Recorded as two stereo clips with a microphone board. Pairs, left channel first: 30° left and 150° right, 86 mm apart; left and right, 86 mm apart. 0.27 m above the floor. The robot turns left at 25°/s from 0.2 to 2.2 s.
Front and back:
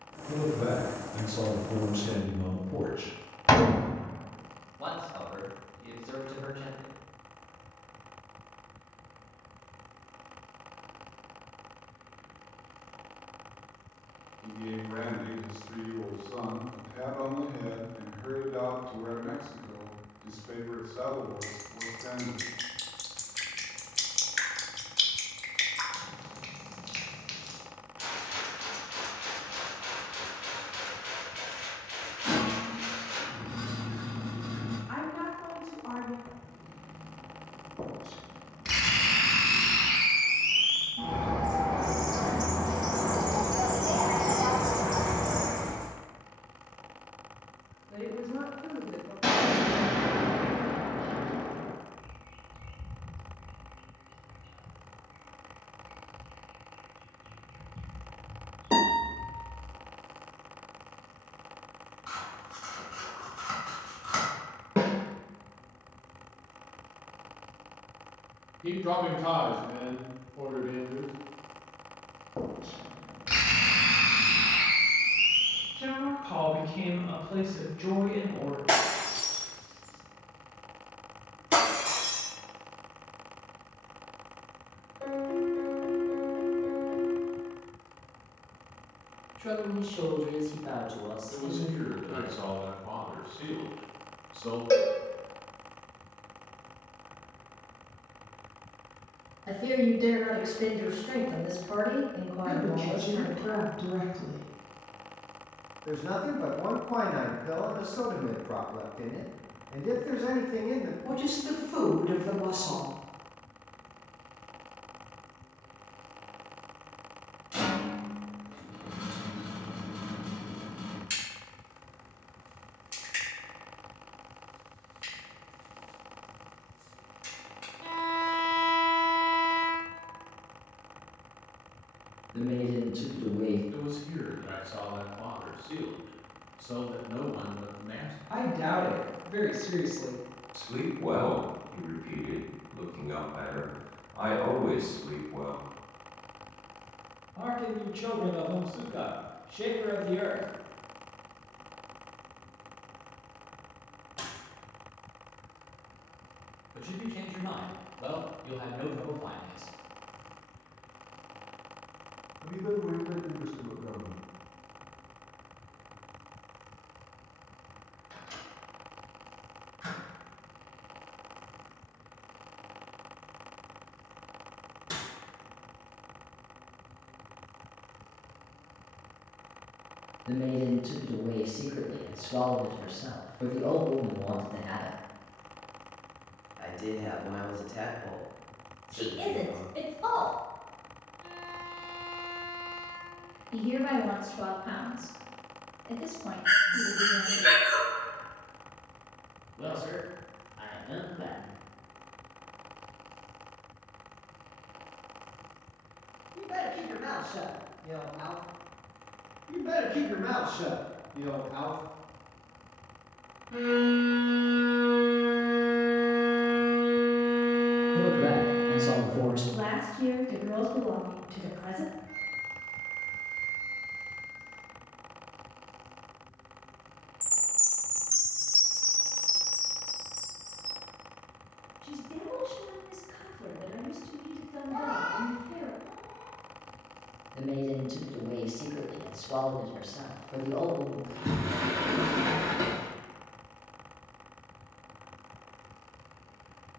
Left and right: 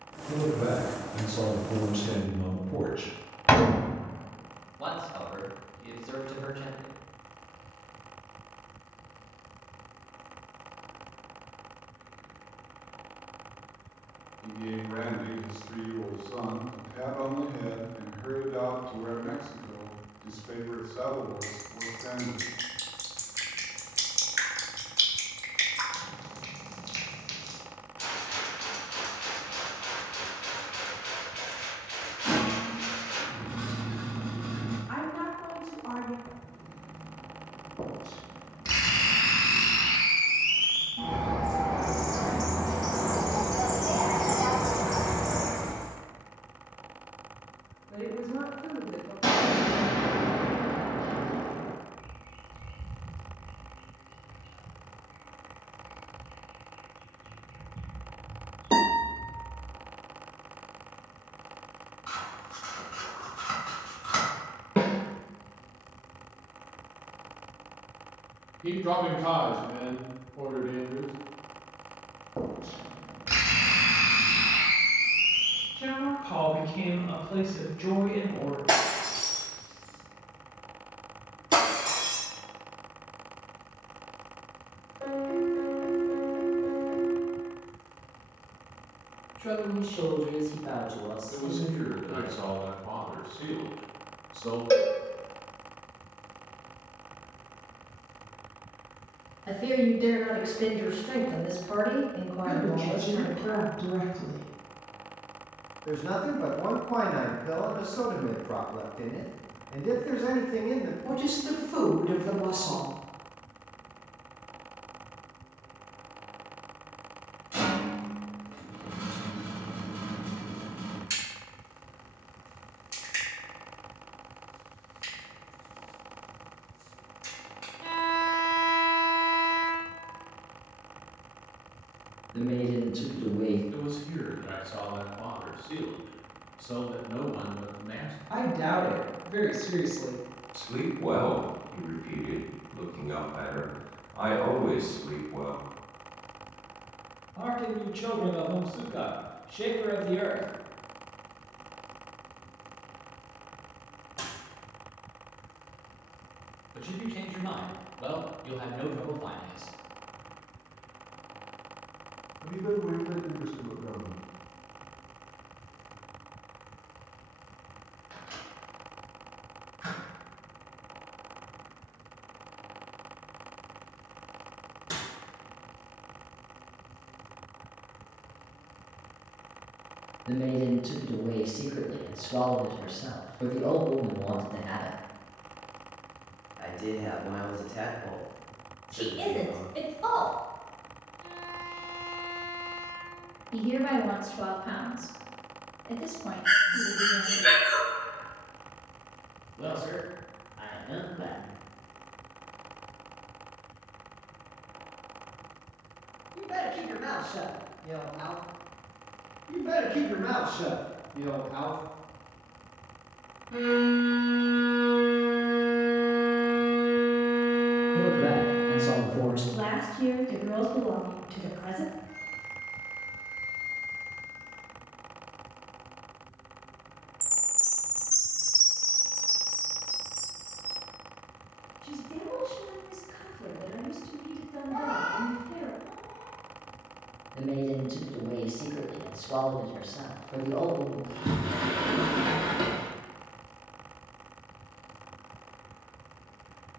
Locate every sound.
0.3 s a man speaking: 70° left, 1.3 m; by 3.1 s 20° left, 1.3 m
3.5 s a door slam: 35° left, 0.8 m
4.8 s a man speaking: 165° right, 0.9 m
14.4 s a man speaking: 115° right, 1.2 m
21.4 s dripping: 55° right, 0.5 m
25.9 s dripping: 65° right, 0.8 m
28.0 s a rattle: 150° left, 2.0 m
32.2 s a rattle: 160° right, 1.8 m
34.9 s a woman speaking: 80° left, 1.1 m
36.3 s writing: 120° left, 0.8 m
41.0 s a bird: 130° right, 1.0 m
47.9 s a woman speaking: 90° right, 1.2 m
49.2 s an explosion: 120° left, 1.2 m
51.9 s a bird: 125° right, 0.7 m
58.7 s a guitar: 105° right, 1.6 m
62.1 s scissors: 140° left, 1.3 m
64.8 s a snare drum: 155° left, 0.6 m
68.6 s a man speaking: 80° right, 0.9 m
72.4 s writing: 85° right, 0.8 m
75.8 s a woman speaking: 105° left, 1.1 m
78.7 s breaking glass: 80° right, 1.6 m
85.0 s a piano: 135° right, 1.9 m
89.4 s a woman speaking: 120° left, 1.2 m
91.3 s a man speaking: 85° right, 1.5 m
94.7 s a cowbell: 55° left, 0.5 m
99.5 s a woman speaking: 155° right, 1.7 m
102.5 s a woman speaking: 115° left, 1.5 m
105.8 s a man speaking: 70° left, 1.4 m
111.0 s a woman speaking: 120° right, 1.2 m
117.5 s a rattle: 95° right, 0.7 m
121.1 s a crack: 105° right, 1.9 m
127.8 s a violin: 155° right, 1.9 m
132.3 s a man speaking: 155° left, 1.4 m
133.7 s a man speaking: 50° left, 1.3 m
138.3 s a woman speaking: 105° right, 1.4 m
140.5 s a man speaking: 130° right, 1.0 m
147.4 s a man speaking: 160° left, 0.9 m
154.2 s a dropped coin: 135° left, 1.4 m
156.7 s a man speaking: 20° left, 1.1 m
162.4 s a man speaking: 45° left, 1.5 m
168.1 s a microwave: 150° right, 1.8 m
174.9 s a dropped coin: 120° right, 1.1 m
180.3 s a man speaking: 50° left, 1.5 m
186.6 s a man speaking: 45° right, 0.9 m
188.9 s a woman speaking: 165° left, 1.4 m
191.2 s a violin: 95° right, 1.6 m
193.5 s a woman speaking: 75° left, 1.5 m
196.4 s breathing: 160° left, 0.9 m
199.6 s a man speaking: 45° right, 1.1 m
206.3 s a man speaking: 5° right, 1.6 m
209.5 s a man speaking: 110° right, 1.5 m
213.5 s a violin: 115° right, 0.9 m
217.9 s a man speaking: 145° right, 1.5 m
219.5 s a woman speaking: 170° left, 1.9 m
222.1 s a flute: 60° right, 1.2 m
227.2 s a chime: 40° right, 0.7 m
231.8 s a woman speaking: 100° right, 1.9 m
234.7 s a cat meowing: 135° right, 1.6 m
237.3 s a man speaking: 70° right, 1.0 m
241.1 s a sliding door: 105° right, 0.6 m